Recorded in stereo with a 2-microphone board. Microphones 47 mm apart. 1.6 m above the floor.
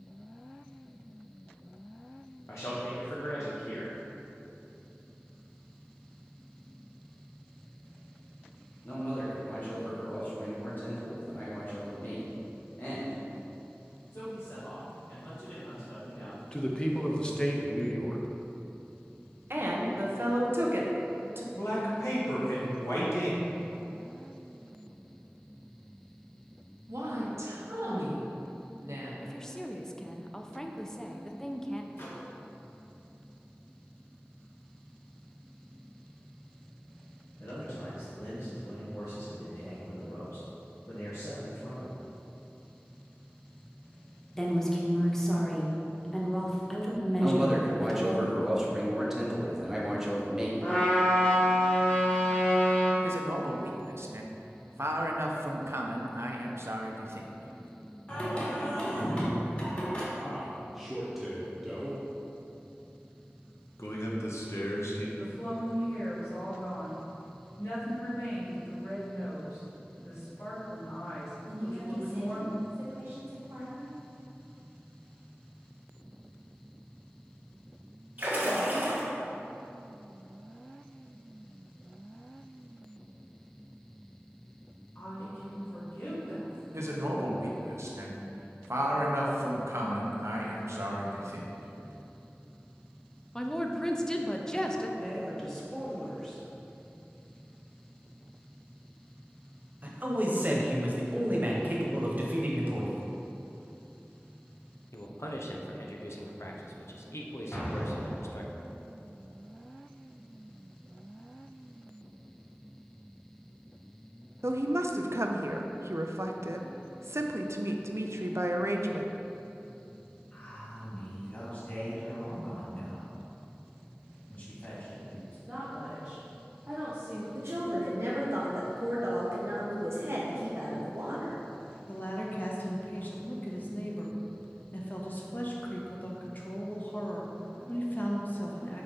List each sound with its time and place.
2.5 s a man speaking: 60° left (ahead or behind), 1.0 m
8.8 s a man speaking: 40° left (ahead or behind), 1.3 m
14.1 s a man speaking: 80° left, 1.8 m
16.5 s a man speaking: 20° left (ahead or behind), 0.8 m
19.5 s a woman speaking: 50° right (ahead or behind), 1.0 m
21.5 s a man speaking: 80° left, 1.8 m
26.9 s a woman speaking: 75° right (ahead or behind), 1.3 m
29.2 s a woman speaking: 10° left (ahead or behind), 0.5 m
32.0 s a microwave: 45° left (ahead or behind), 1.2 m
37.4 s a man speaking: 85° left, 1.6 m
44.4 s a woman speaking: 5° left (ahead or behind), 1.1 m
47.2 s a man speaking: 5° right (ahead or behind), 1.1 m
50.6 s a trumpet: 25° left (ahead or behind), 1.2 m
53.0 s a man speaking: 65° right (ahead or behind), 0.7 m
58.1 s singing: 25° left (ahead or behind), 1.6 m
60.1 s a man speaking: 5° right (ahead or behind), 1.2 m
63.8 s a man speaking: 65° left (ahead or behind), 1.0 m
65.2 s a woman speaking: 75° left (ahead or behind), 2 m
71.5 s a woman speaking: 50° right (ahead or behind), 1.4 m
78.2 s a splash: 35° right (ahead or behind), 1.8 m
85.0 s a woman speaking: 55° left (ahead or behind), 1.6 m
86.7 s a man speaking: 70° right (ahead or behind), 1.1 m
93.3 s a woman speaking: 10° left (ahead or behind), 0.6 m
95.0 s a woman speaking: 10° left (ahead or behind), 1.5 m
99.8 s a man speaking: 35° right (ahead or behind), 1.1 m
104.9 s a man speaking: 70° left (ahead or behind), 0.7 m
107.5 s an explosion: 50° left (ahead or behind), 1.8 m
114.4 s a woman speaking: 65° right (ahead or behind), 0.5 m
120.3 s a man speaking: 30° left (ahead or behind), 2 m
125.5 s a woman speaking: 20° right (ahead or behind), 1.3 m
127.3 s a woman speaking: 65° right (ahead or behind), 0.8 m
131.9 s a woman speaking: 35° left (ahead or behind), 0.9 m